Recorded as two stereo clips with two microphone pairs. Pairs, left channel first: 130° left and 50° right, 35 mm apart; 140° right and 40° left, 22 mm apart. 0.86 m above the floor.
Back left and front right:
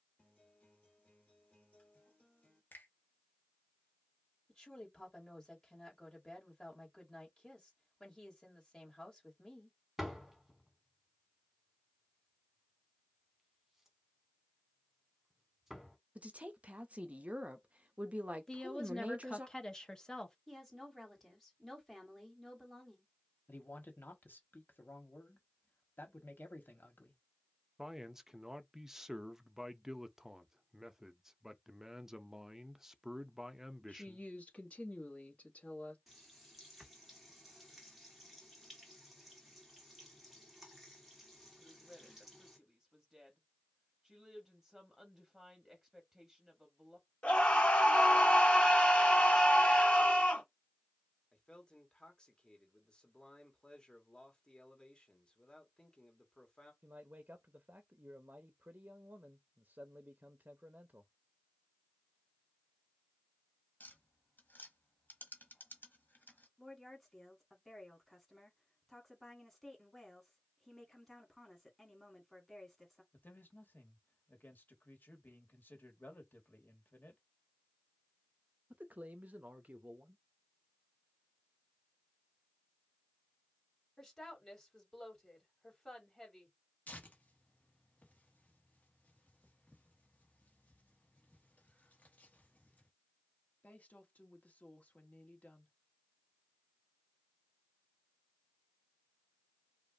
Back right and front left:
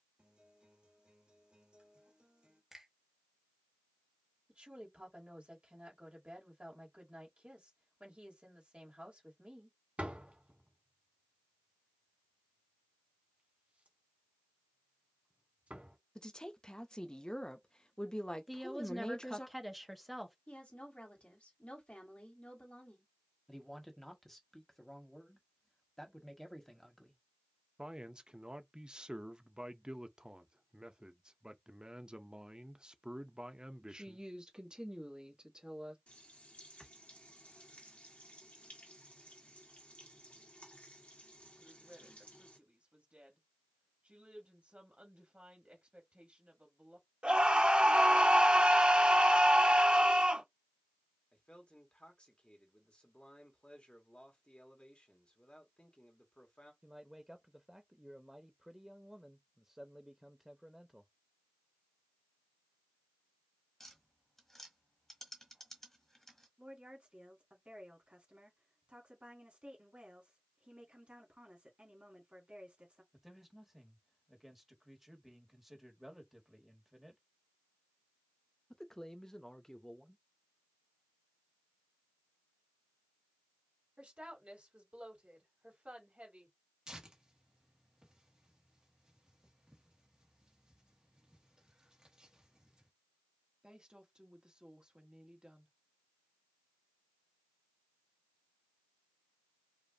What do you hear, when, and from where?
0.2 s a guitar: 70° left, 3 m
2.7 s a finger snap: 115° left, 1.1 m
4.5 s a woman speaking: 60° left, 2.5 m
10.0 s a door slam: 35° left, 1.4 m
16.1 s a woman speaking: 90° right, 0.7 m
18.5 s a woman speaking: 120° left, 0.9 m
20.5 s a woman speaking: 145° right, 2.0 m
23.5 s a man speaking: 145° left, 1.4 m
27.8 s a man speaking: 25° left, 0.6 m
33.9 s a woman speaking: 85° left, 1.7 m
36.1 s a running tap: 140° right, 1.5 m
41.6 s a woman speaking: 40° left, 1.4 m
47.2 s a scream: 70° left, 2 m
51.3 s a man speaking: 170° right, 1.5 m
56.8 s a man speaking: 35° right, 0.6 m
63.8 s tapping: 150° left, 1.4 m
66.6 s a woman speaking: 45° left, 2 m
73.1 s a man speaking: 120° left, 1.6 m
78.7 s a man speaking: 75° right, 0.7 m
84.0 s a woman speaking: 55° left, 2.5 m
86.9 s tearing paper: 90° left, 1.3 m
93.6 s a woman speaking: 85° left, 1.5 m